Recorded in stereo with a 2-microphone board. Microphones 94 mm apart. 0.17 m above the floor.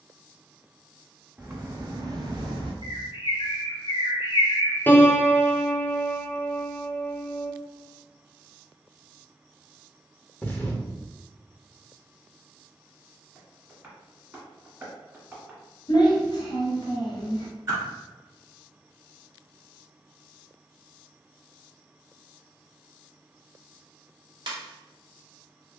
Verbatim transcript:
Muttern.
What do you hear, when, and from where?
1.4 s footsteps: 15° right (ahead or behind), 0.8 m; by 2.7 s 55° right (ahead or behind), 1.9 m
2.8 s a bird: 70° left (ahead or behind), 1.5 m
4.9 s a piano: 20° left (ahead or behind), 0.6 m
10.4 s a thud: 10° left (ahead or behind), 0.9 m
13.3 s tapping: 20° right (ahead or behind), 1.4 m
15.9 s a child speaking: 55° left (ahead or behind), 1.4 m
17.7 s a whoosh: 35° right (ahead or behind), 1.5 m
24.5 s a ringtone: 55° right (ahead or behind), 1.8 m